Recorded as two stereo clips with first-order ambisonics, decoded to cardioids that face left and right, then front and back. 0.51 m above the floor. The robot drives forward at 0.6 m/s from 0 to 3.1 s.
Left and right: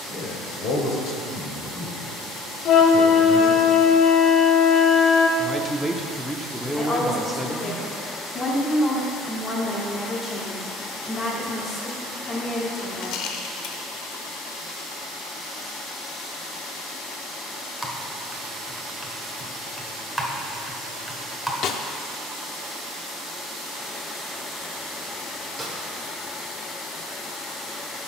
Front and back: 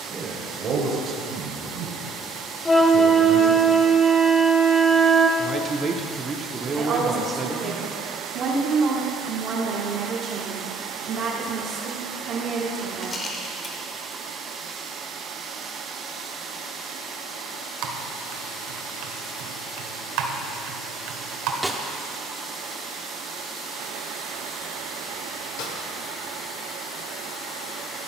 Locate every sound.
0.1 s a man speaking: 105° left, 2.0 m; by 3.6 s 140° left, 3 m
2.6 s a flute: 70° left, 0.6 m; by 5.3 s 110° left, 0.6 m
5.4 s a man speaking: 170° left, 0.7 m
6.8 s a woman speaking: 150° left, 1.0 m
13.0 s a rattle: 70° left, 0.9 m
17.8 s typing on a keyboard: straight behind, 1.0 m
21.6 s a snare drum: 95° left, 0.5 m
25.6 s a snare drum: straight ahead, 1.5 m